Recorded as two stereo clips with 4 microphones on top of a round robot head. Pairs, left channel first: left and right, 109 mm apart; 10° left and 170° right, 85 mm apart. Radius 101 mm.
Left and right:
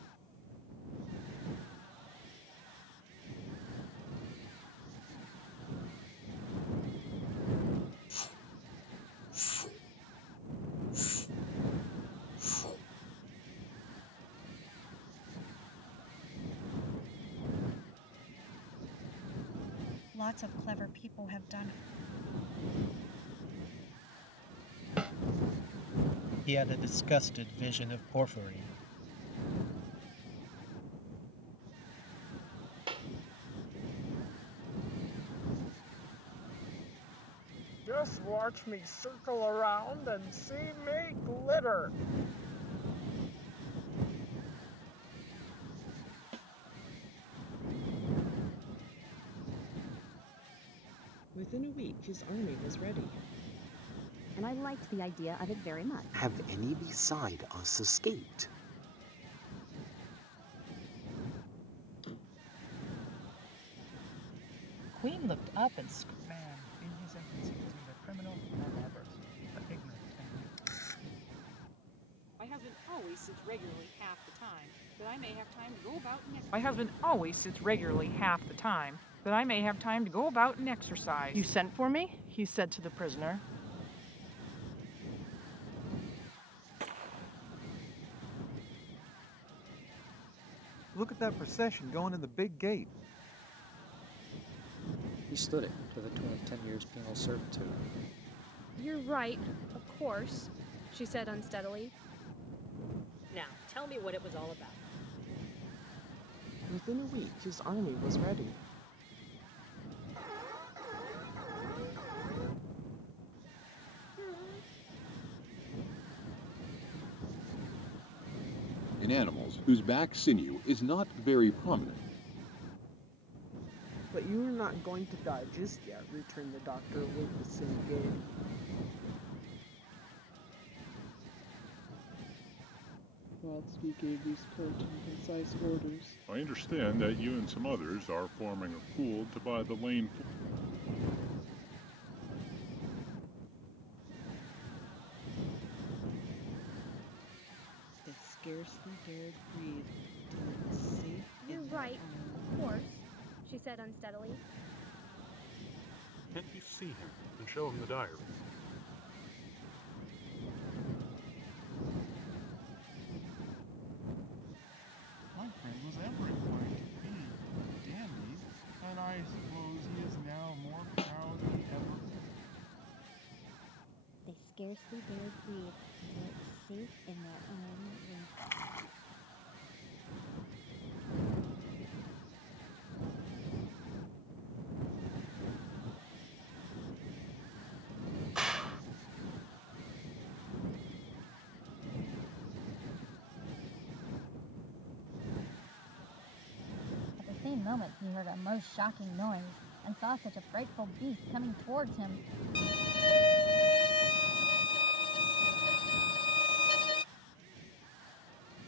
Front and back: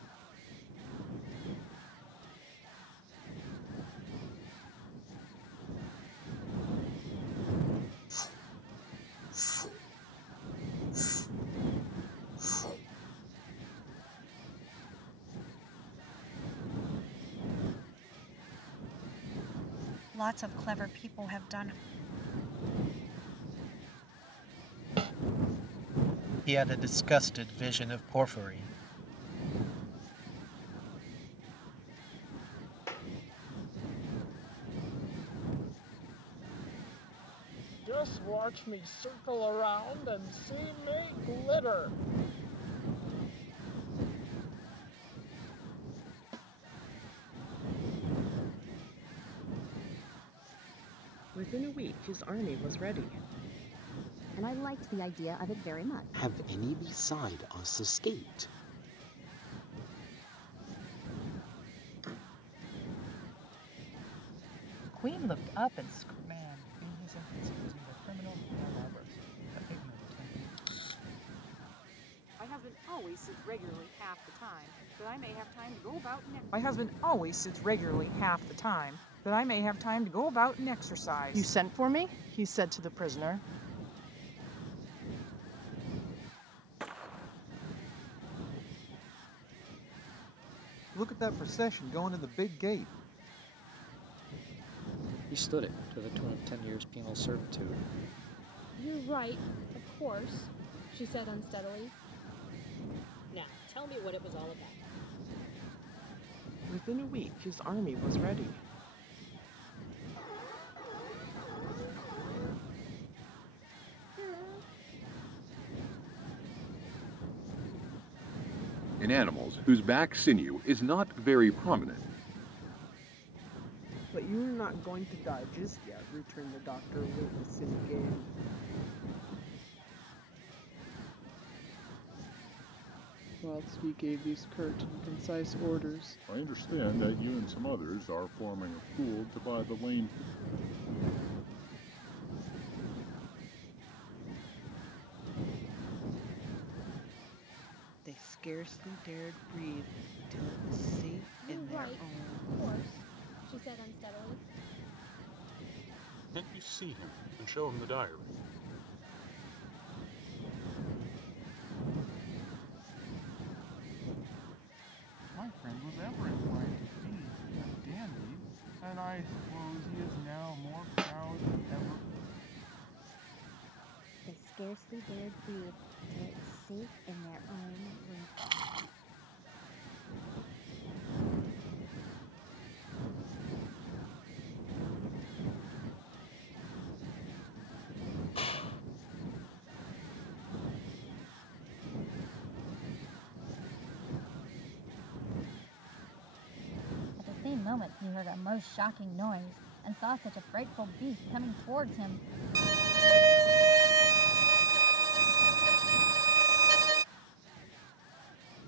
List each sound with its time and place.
8.1 s a whoosh: 55° left
20.1 s a woman speaking: 100° left
25.0 s a snare drum: 170° right
26.5 s a man speaking: 95° left
32.9 s a clap: 55° right
37.9 s a woman speaking: 25° left
46.3 s a snare drum: 120° right
51.4 s a woman speaking: 115° left
54.4 s a woman speaking: 35° left
56.1 s a man speaking: 30° right
62.0 s a door slam: 130° left
64.9 s a woman speaking: 70° right
66.2 s a man speaking: 175° left
70.6 s a camera shutter: 25° left
72.4 s a woman speaking: 110° right
76.5 s a woman speaking: 20° left
81.3 s a woman speaking: 160° right
86.8 s a gunshot: 85° right
91.0 s a man speaking: 35° left
95.3 s a man speaking: 145° right
98.8 s a woman speaking: straight ahead
103.3 s a woman speaking: 10° left
106.7 s a woman speaking: 110° right
110.2 s an alarm: 35° right
114.2 s a child speaking: 150° left
119.0 s a man speaking: 120° left
124.1 s a woman speaking: 40° right
133.4 s a woman speaking: 100° left
136.3 s a man speaking: 5° right
148.1 s a woman speaking: 90° left
151.4 s a woman speaking: 15° right
156.3 s a man speaking: 160° left
165.3 s a man speaking: 95° right
171.0 s a snare drum: 110° left
174.3 s a woman speaking: 65° left
178.4 s a splash: 165° left
188.3 s a gunshot: 5° right
197.2 s a woman speaking: 140° right
202.6 s a violin: 140° left